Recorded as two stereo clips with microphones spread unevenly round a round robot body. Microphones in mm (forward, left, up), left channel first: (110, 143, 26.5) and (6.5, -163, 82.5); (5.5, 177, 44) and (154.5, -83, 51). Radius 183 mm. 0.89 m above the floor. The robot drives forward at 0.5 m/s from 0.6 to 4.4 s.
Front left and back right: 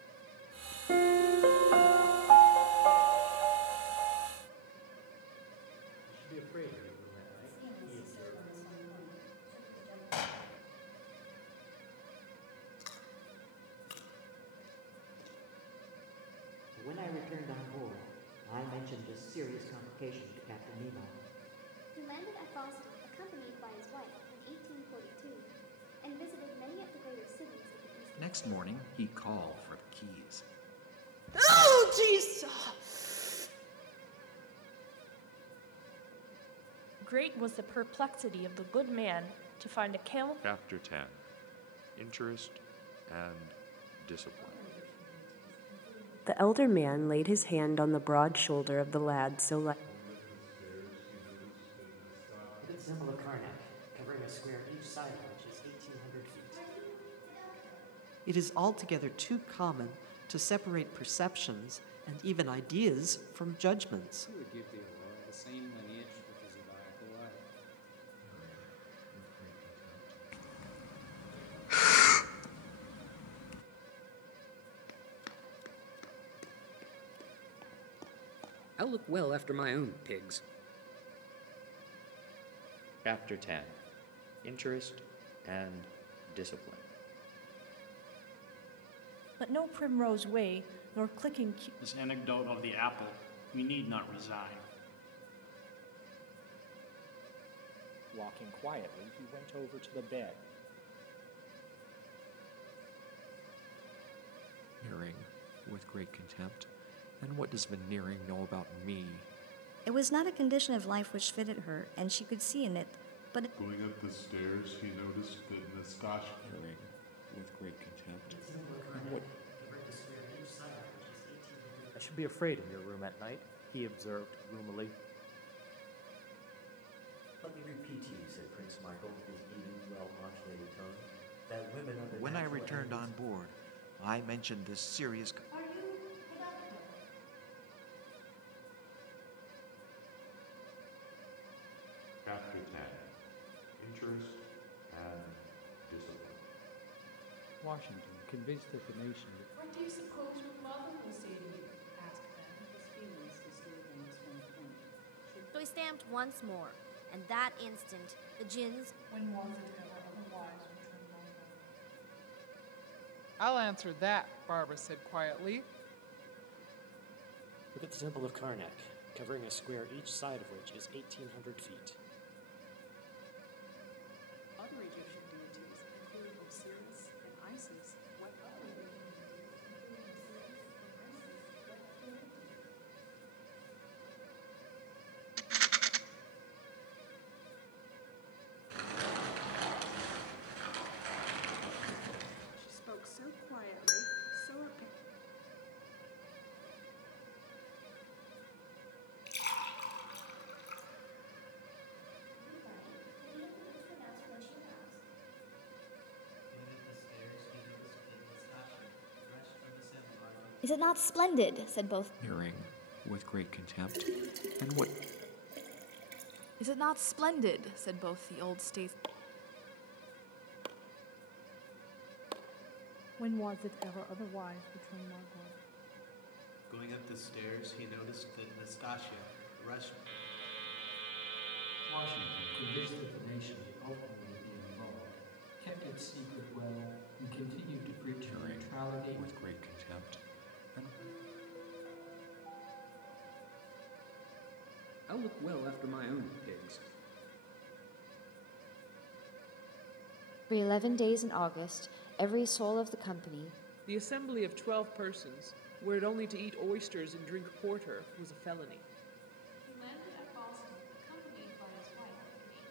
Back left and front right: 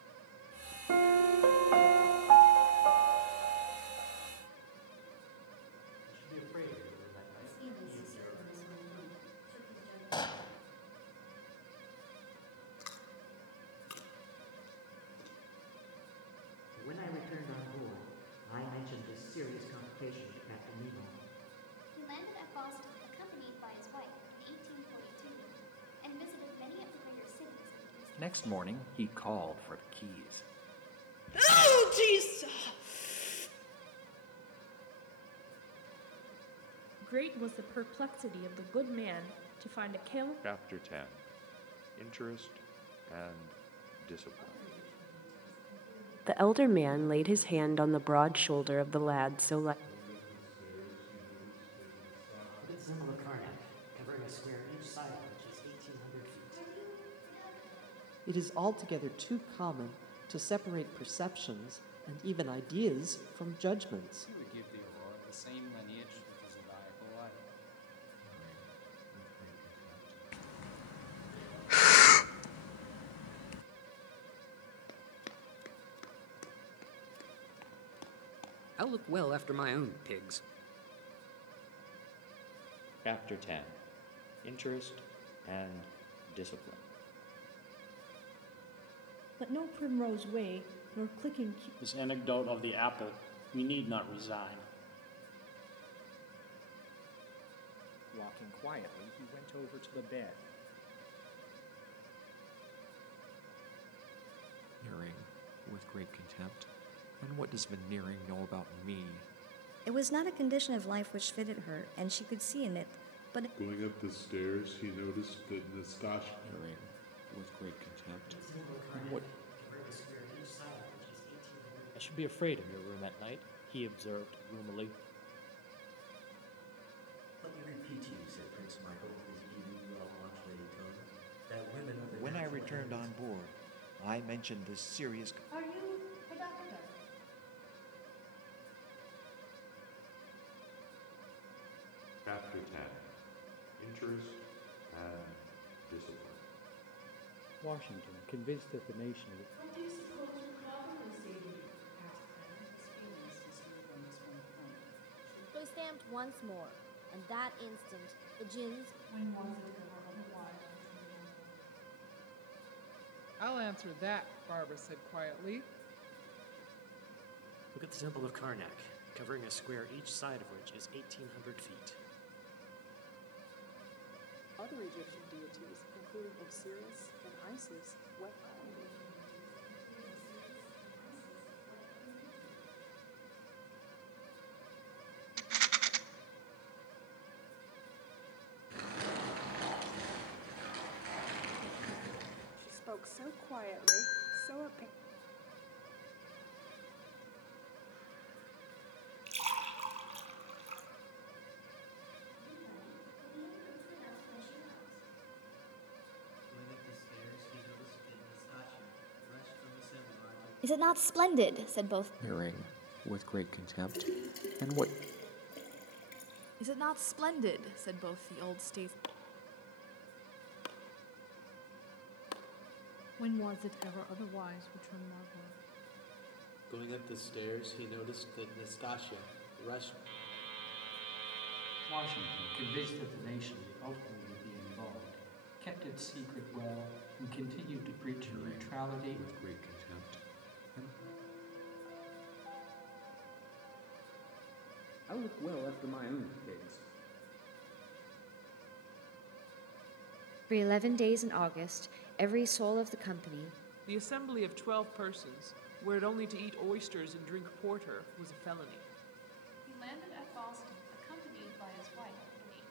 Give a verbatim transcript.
When I returned on board, I mentioned the serious complication to Captain Nemo. He landed at Boston, accompanied by his wife, in eighteen forty-two, and visited many of the greater cities of the East. Next morning, he called for the keys. Oh, jeez! Great was the perplexity of the good man to find a camel. Chapter ten. Interest and Discipline. The elder man laid his hand on the broad shoulder of the lad so lightly. The symbol of Karnak, covering a square each side of which is eighteen hundred feet. It is altogether too common to separate perceptions and even ideas from judgments. Who would give the Aurora the same lineage because of I look well after my own pigs. Chapter ten. Interest and Discipline. But no primrose way, nor clicking... Key- this anecdote of the apple, we need not resign. Walking quietly, he went over to the bed. Veneering with great contempt. And what does Veneering know about me? It was not a condition of life which fitted her, and she could see in it, but... Going up the stairs, he noticed that Nastasia... Veneering with great contempt. And what... I should be afraid in your room at night, he observed gloomily. Let me repeat to you, said Prince Michael, his even, well-modulated tone, that women are the... When I returned on board, I mentioned the serious... Are you the doctor? Chapter ten. Interest and Discipline. Washington, convinced that the nation... What do you suppose would probably say to you? Asked Ben, his feelings disturbing this one point. So he stamped once more, and that instant, the gins... When was it that our other wives returned home? I'll answer that, Barbara said quietly. Look at the symbol of Karnak, covering a square each side of which is eighteen hundred feet. Other Egyptian deities include Osiris and Isis. What She spoke so quietly, so apparently. Is it not splendid? Said both. Veneering with great contempt. And what? Is it not splendid? Said both the old states. When was it ever otherwise between my home? Going up the stairs, he noticed that Nastasia rushed. Washington, convinced that the nation would ultimately be involved, kept its secret well, and continued to preach neutrality with great contempt. I look well after my own pigs. For eleven days in August, every soul of the company, the assembly of twelve persons, were it only to eat oysters and drink porter, was a felony.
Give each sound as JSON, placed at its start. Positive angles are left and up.
{"t": 0.9, "sound": "a piano", "azimuth_deg": -40, "distance_m": 1.4}
{"t": 6.1, "sound": "a man speaking", "azimuth_deg": 130, "distance_m": 3.0}
{"t": 7.4, "sound": "a woman speaking", "azimuth_deg": 70, "distance_m": 5.5}
{"t": 10.1, "sound": "a gunshot", "azimuth_deg": 45, "distance_m": 1.2}
{"t": 12.8, "sound": "chewing", "azimuth_deg": 90, "distance_m": 2.0}
{"t": 16.8, "sound": "a man speaking", "azimuth_deg": 180, "distance_m": 2.5}
{"t": 22.0, "sound": "a woman speaking", "azimuth_deg": 155, "distance_m": 3.0}
{"t": 28.2, "sound": "a man speaking", "azimuth_deg": 35, "distance_m": 1.3}
{"t": 31.3, "sound": "a shout", "azimuth_deg": 165, "distance_m": 0.9}
{"t": 37.0, "sound": "a woman speaking", "azimuth_deg": -120, "distance_m": 1.0}
{"t": 40.4, "sound": "a man speaking", "azimuth_deg": -150, "distance_m": 0.6}
{"t": 44.4, "sound": "a woman speaking", "azimuth_deg": -50, "distance_m": 5.0}
{"t": 46.3, "sound": "a woman speaking", "azimuth_deg": 20, "distance_m": 0.6}
{"t": 49.8, "sound": "a man speaking", "azimuth_deg": -170, "distance_m": 4.0}
{"t": 52.6, "sound": "a man speaking", "azimuth_deg": -90, "distance_m": 3.5}
{"t": 56.5, "sound": "a woman speaking", "azimuth_deg": -175, "distance_m": 9.0}
{"t": 58.3, "sound": "a man speaking", "azimuth_deg": -135, "distance_m": 0.8}
{"t": 64.3, "sound": "a man speaking", "azimuth_deg": 130, "distance_m": 1.6}
{"t": 68.2, "sound": "a man speaking", "azimuth_deg": -60, "distance_m": 6.0}
{"t": 70.3, "sound": "breathing", "azimuth_deg": 110, "distance_m": 0.5}
{"t": 74.9, "sound": "running footsteps", "azimuth_deg": 55, "distance_m": 0.9}
{"t": 78.8, "sound": "a man speaking", "azimuth_deg": -45, "distance_m": 0.6}
{"t": 83.0, "sound": "a man speaking", "azimuth_deg": -175, "distance_m": 1.0}
{"t": 89.4, "sound": "a woman speaking", "azimuth_deg": -130, "distance_m": 0.8}
{"t": 91.8, "sound": "a man speaking", "azimuth_deg": 45, "distance_m": 1.9}
{"t": 98.1, "sound": "a man speaking", "azimuth_deg": 175, "distance_m": 0.7}
{"t": 104.8, "sound": "a man speaking", "azimuth_deg": -70, "distance_m": 0.7}
{"t": 109.9, "sound": "a woman speaking", "azimuth_deg": -80, "distance_m": 0.6}
{"t": 113.6, "sound": "a man speaking", "azimuth_deg": 60, "distance_m": 1.6}
{"t": 116.4, "sound": "a man speaking", "azimuth_deg": 10, "distance_m": 1.6}
{"t": 118.2, "sound": "a man speaking", "azimuth_deg": 130, "distance_m": 9.5}
{"t": 122.0, "sound": "a man speaking", "azimuth_deg": 105, "distance_m": 0.8}
{"t": 127.4, "sound": "a man speaking", "azimuth_deg": -10, "distance_m": 5.5}
{"t": 132.1, "sound": "a man speaking", "azimuth_deg": -105, "distance_m": 0.8}
{"t": 135.5, "sound": "a woman speaking", "azimuth_deg": 35, "distance_m": 6.5}
{"t": 142.3, "sound": "a man speaking", "azimuth_deg": 100, "distance_m": 2.5}
{"t": 147.6, "sound": "a man speaking", "azimuth_deg": 55, "distance_m": 0.7}
{"t": 149.6, "sound": "a woman speaking", "azimuth_deg": -130, "distance_m": 5.0}
{"t": 152.7, "sound": "a woman speaking", "azimuth_deg": 140, "distance_m": 2.5}
{"t": 155.5, "sound": "a woman speaking", "azimuth_deg": -130, "distance_m": 0.5}
{"t": 159.1, "sound": "a woman speaking", "azimuth_deg": -110, "distance_m": 5.5}
{"t": 163.4, "sound": "a woman speaking", "azimuth_deg": -120, "distance_m": 0.6}
{"t": 167.8, "sound": "a man speaking", "azimuth_deg": -30, "distance_m": 1.3}
{"t": 174.6, "sound": "a woman speaking", "azimuth_deg": 40, "distance_m": 2.0}
{"t": 178.4, "sound": "a woman speaking", "azimuth_deg": 170, "distance_m": 5.0}
{"t": 185.4, "sound": "a rattle", "azimuth_deg": -55, "distance_m": 0.8}
{"t": 188.7, "sound": "crumpling", "azimuth_deg": -130, "distance_m": 8.5}
{"t": 192.6, "sound": "a woman speaking", "azimuth_deg": 25, "distance_m": 2.0}
{"t": 193.9, "sound": "a bell", "azimuth_deg": 115, "distance_m": 0.5}
{"t": 199.3, "sound": "a splash", "azimuth_deg": 10, "distance_m": 4.0}
{"t": 202.4, "sound": "a woman speaking", "azimuth_deg": 180, "distance_m": 8.0}
{"t": 206.5, "sound": "a man speaking", "azimuth_deg": 75, "distance_m": 8.5}
{"t": 210.6, "sound": "a woman speaking", "azimuth_deg": 10, "distance_m": 0.8}
{"t": 212.2, "sound": "a man speaking", "azimuth_deg": 40, "distance_m": 0.9}
{"t": 213.9, "sound": "a splash", "azimuth_deg": -175, "distance_m": 1.9}
{"t": 216.6, "sound": "a woman speaking", "azimuth_deg": -75, "distance_m": 0.5}
{"t": 219.0, "sound": "chopping", "azimuth_deg": 175, "distance_m": 0.7}
{"t": 223.2, "sound": "a woman speaking", "azimuth_deg": 145, "distance_m": 0.5}
{"t": 226.7, "sound": "a man speaking", "azimuth_deg": 45, "distance_m": 3.5}
{"t": 230.1, "sound": "a buzzer", "azimuth_deg": -55, "distance_m": 4.5}
{"t": 231.9, "sound": "a man speaking", "azimuth_deg": 30, "distance_m": 7.5}
{"t": 238.2, "sound": "a man speaking", "azimuth_deg": -120, "distance_m": 1.9}
{"t": 241.0, "sound": "a piano", "azimuth_deg": 155, "distance_m": 3.5}
{"t": 245.1, "sound": "a man speaking", "azimuth_deg": -160, "distance_m": 1.4}
{"t": 250.5, "sound": "a woman speaking", "azimuth_deg": 0, "distance_m": 0.9}
{"t": 253.9, "sound": "a woman speaking", "azimuth_deg": -40, "distance_m": 1.1}
{"t": 259.7, "sound": "a woman speaking", "azimuth_deg": 30, "distance_m": 7.0}